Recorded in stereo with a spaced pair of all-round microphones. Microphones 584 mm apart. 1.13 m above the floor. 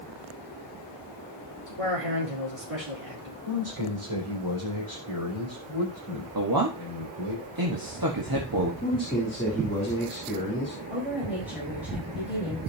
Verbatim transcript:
Squire Harrington was especially active. Onskin said he was an experienced woodsman. A what? Amos stuck his head forward. Onskin said he was an experienced. Over at Lake Sugar Check beginning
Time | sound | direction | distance
1.7 | a man speaking | 55° right (ahead or behind) | 4 m
3.5 | a man speaking | 60° right (ahead or behind) | 3 m
6.3 | a man speaking | 35° right (ahead or behind) | 1.3 m
8.8 | a man speaking | 15° left (ahead or behind) | 3 m
10.9 | a woman speaking | 5° right (ahead or behind) | 7 m